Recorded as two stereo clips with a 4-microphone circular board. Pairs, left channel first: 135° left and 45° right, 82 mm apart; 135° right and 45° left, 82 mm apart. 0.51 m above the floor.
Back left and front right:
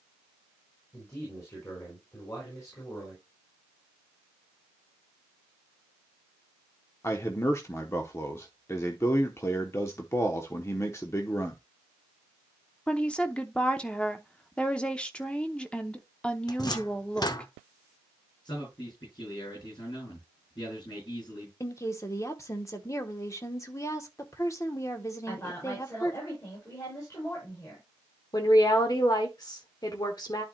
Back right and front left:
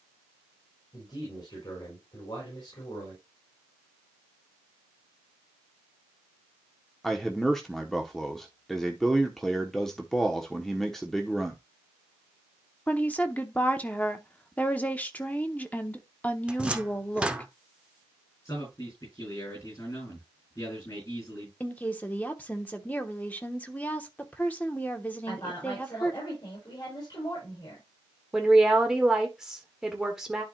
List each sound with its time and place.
0.9 s a man speaking: 170° right, 4.5 m
7.0 s a man speaking: 140° left, 0.9 m
12.9 s a woman speaking: 170° right, 0.8 m
16.5 s a cupboard door: 120° left, 0.7 m
18.4 s a man speaking: 165° left, 7.5 m
21.6 s a woman speaking: 165° left, 1.1 m
25.3 s a woman speaking: 175° right, 6 m
28.3 s a woman speaking: 125° left, 1.6 m